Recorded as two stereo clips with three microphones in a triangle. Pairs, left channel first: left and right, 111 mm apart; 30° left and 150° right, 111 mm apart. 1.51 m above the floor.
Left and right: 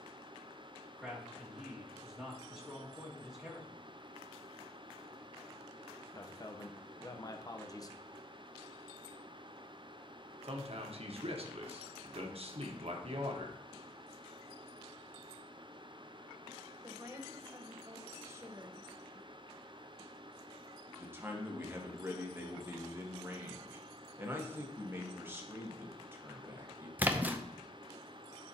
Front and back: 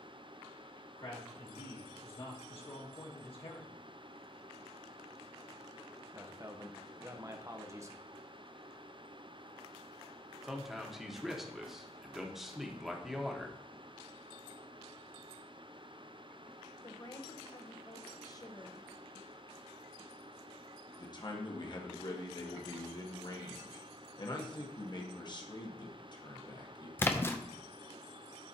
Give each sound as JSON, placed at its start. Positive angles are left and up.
{"t": 1.0, "sound": "a man speaking", "azimuth_deg": -5, "distance_m": 2.0}
{"t": 6.1, "sound": "a man speaking", "azimuth_deg": 150, "distance_m": 0.9}
{"t": 10.4, "sound": "a man speaking", "azimuth_deg": -65, "distance_m": 1.2}
{"t": 16.8, "sound": "a woman speaking", "azimuth_deg": -25, "distance_m": 1.0}
{"t": 21.0, "sound": "a man speaking", "azimuth_deg": -20, "distance_m": 1.4}
{"t": 27.0, "sound": "a splash", "azimuth_deg": -25, "distance_m": 0.6}